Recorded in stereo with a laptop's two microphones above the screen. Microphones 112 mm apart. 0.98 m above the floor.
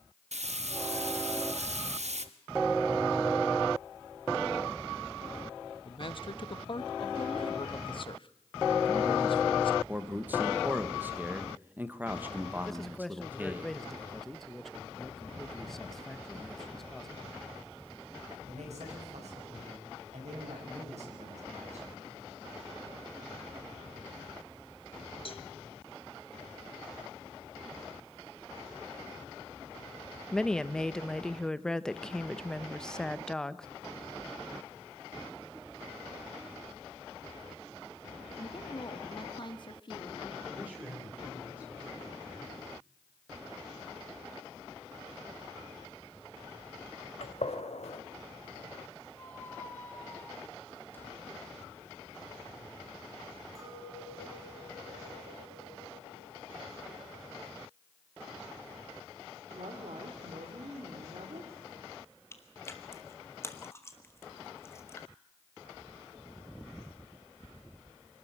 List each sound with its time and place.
0.3 s frying: 80° right, 1.2 m
5.8 s a man speaking: 50° left (ahead or behind), 1.1 m
9.9 s a man speaking: 15° right (ahead or behind), 1.1 m
12.7 s a man speaking: 5° left (ahead or behind), 0.8 m
18.5 s a man speaking: 85° right, 6.5 m
25.2 s a cowbell: 55° left (ahead or behind), 1.3 m
30.3 s a woman speaking: 5° left (ahead or behind), 1.0 m
38.4 s a woman speaking: 45° left (ahead or behind), 2 m
40.5 s a man speaking: 15° right (ahead or behind), 3.5 m
47.2 s a gunshot: 75° left (ahead or behind), 1.8 m
49.2 s a squeak: 20° left (ahead or behind), 3 m
53.5 s a clink: 30° right (ahead or behind), 5.5 m
59.5 s a woman speaking: 75° right (ahead or behind), 2.5 m
62.3 s chewing: 25° left (ahead or behind), 1.3 m